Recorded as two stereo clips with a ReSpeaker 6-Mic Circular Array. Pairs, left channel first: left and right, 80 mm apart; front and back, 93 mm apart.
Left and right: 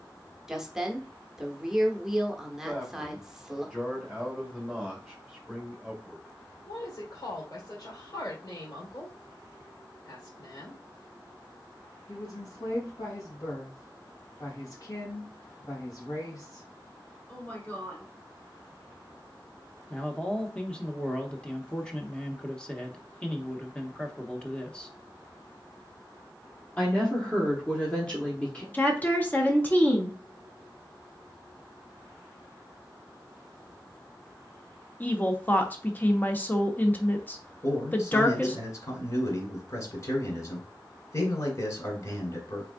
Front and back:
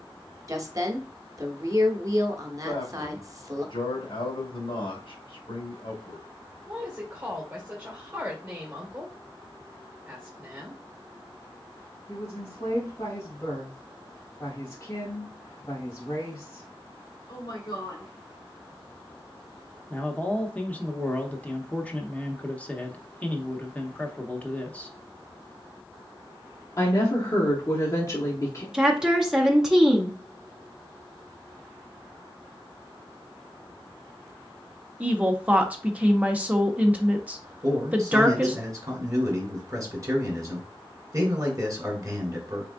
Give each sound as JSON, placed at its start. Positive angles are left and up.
{"t": 0.5, "sound": "a woman speaking", "azimuth_deg": -170, "distance_m": 0.9}
{"t": 2.6, "sound": "a man speaking", "azimuth_deg": 5, "distance_m": 2.0}
{"t": 6.7, "sound": "a woman speaking", "azimuth_deg": 110, "distance_m": 1.9}
{"t": 12.1, "sound": "a woman speaking", "azimuth_deg": 60, "distance_m": 2.5}
{"t": 17.3, "sound": "a woman speaking", "azimuth_deg": 25, "distance_m": 1.9}
{"t": 19.9, "sound": "a man speaking", "azimuth_deg": 35, "distance_m": 0.8}
{"t": 26.8, "sound": "a woman speaking", "azimuth_deg": 20, "distance_m": 1.1}
{"t": 28.7, "sound": "a woman speaking", "azimuth_deg": 110, "distance_m": 1.1}
{"t": 35.0, "sound": "a woman speaking", "azimuth_deg": 125, "distance_m": 0.7}
{"t": 37.6, "sound": "a man speaking", "azimuth_deg": 130, "distance_m": 1.8}